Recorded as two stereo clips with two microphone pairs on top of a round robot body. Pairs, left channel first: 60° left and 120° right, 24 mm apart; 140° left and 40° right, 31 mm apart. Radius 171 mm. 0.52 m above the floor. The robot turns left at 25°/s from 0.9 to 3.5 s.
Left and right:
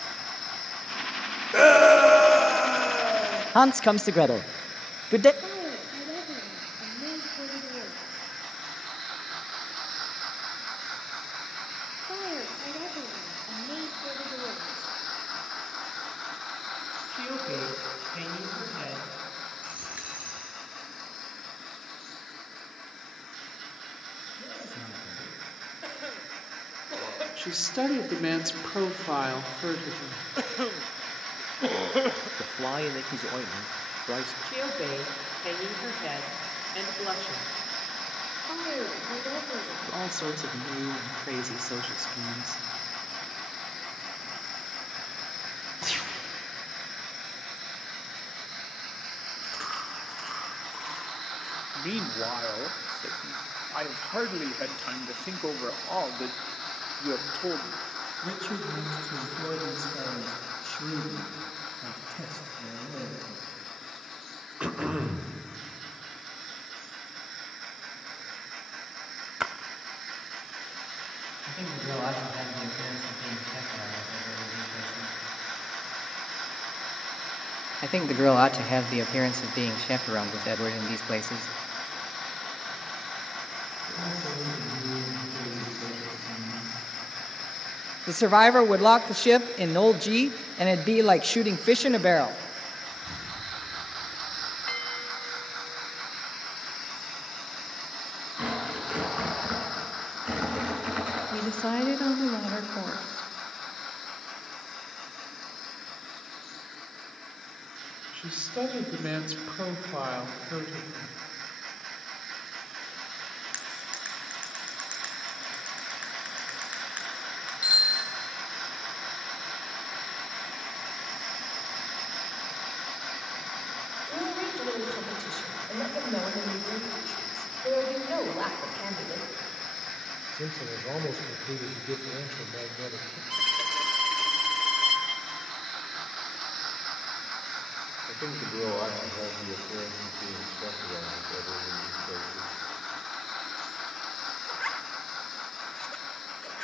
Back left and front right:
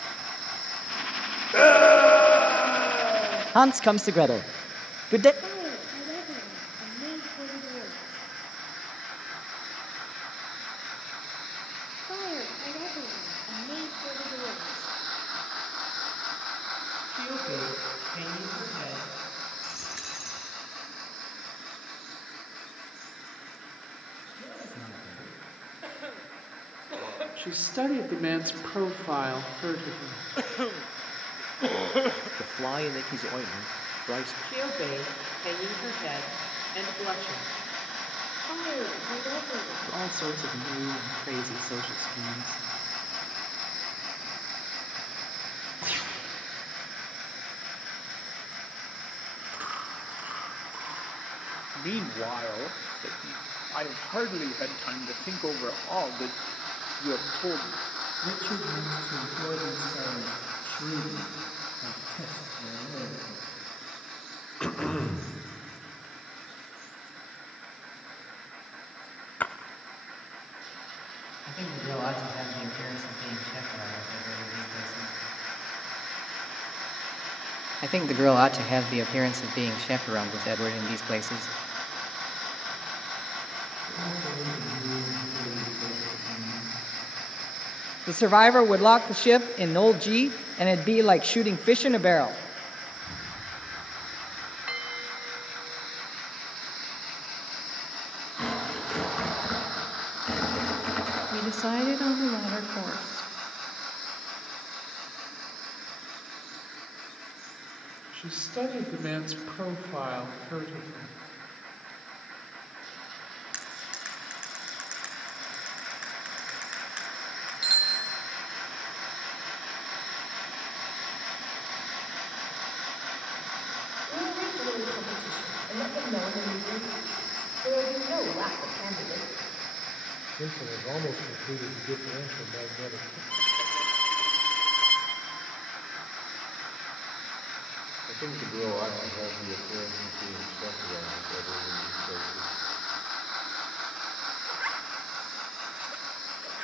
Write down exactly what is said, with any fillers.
Hans comes to Gretel. Good day. She studied the man's profile furtively. The fly in Nicky's ointment tries. She obeyed, hanging her head and blushing. Fire, all sorts of new and crazy social schemes. Meanwhile, said he, I have hardly had time to think over all that you have told me. Richard wants to employ these fellows shrewdly and test their loyalty. I think the girl ought to have the appearance of being chaperoned if I go to these places. I think the girl ought to have the appearance of being chaperoned with Edward in these places. The survivor would lock the ship in Old G, and it'd be like shooting fish in a barrel. We decided on the latter course. She studied the man's profile furtively. We'll arrange a little competition and let them know in the neighboring countries. There will be no lack of candidates. Simpson has almost completed the differential magnetic. I think the girl ought to have the appearance of being chaperoned with Edward in these places.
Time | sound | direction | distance
1.5 | a shout | straight behind | 3 m
3.5 | a man speaking | 15° left | 0.7 m
5.4 | a woman speaking | 130° right | 2 m
12.1 | a woman speaking | 155° right | 1.9 m
17.1 | a woman speaking | 55° right | 6 m
19.6 | a dropped coin | 110° right | 5.5 m
24.4 | a man speaking | straight behind | 7 m
25.8 | a cough | 70° right | 3 m
27.4 | a woman speaking | 55° right | 2 m
30.4 | a cough | 175° right | 1.1 m
32.4 | a man speaking | 145° right | 1.2 m
34.4 | a woman speaking | 150° left | 2.5 m
38.5 | a woman speaking | 160° left | 3 m
39.9 | a woman speaking | 70° right | 2 m
45.8 | a gunshot | 45° right | 6.5 m
49.4 | chewing | 55° right | 6.5 m
51.8 | a man speaking | 160° left | 1.1 m
58.2 | a man speaking | 145° left | 5 m
64.6 | throat clearing | 150° right | 3 m
69.4 | a splash | 175° left | 0.6 m
71.5 | a man speaking | 150° right | 6.5 m
77.8 | a man speaking | 50° left | 1.3 m
83.9 | a woman speaking | 45° right | 10 m
88.1 | a woman speaking | 140° left | 0.8 m
92.9 | an explosion | 95° right | 10 m
94.7 | a bell | 10° left | 1.9 m
98.4 | tearing paper | 140° right | 8.5 m
101.3 | a woman speaking | 50° left | 1.8 m
108.1 | a woman speaking | 90° right | 3.5 m
113.5 | cutlery clinking | 90° right | 5 m
117.6 | a bicycle bell | 110° right | 7.5 m
124.1 | a woman speaking | 15° right | 4.5 m
130.3 | a man speaking | 135° left | 2.5 m
133.3 | a violin | straight behind | 6 m
138.1 | a man speaking | 15° right | 3 m
144.5 | a zipper | straight ahead | 1.8 m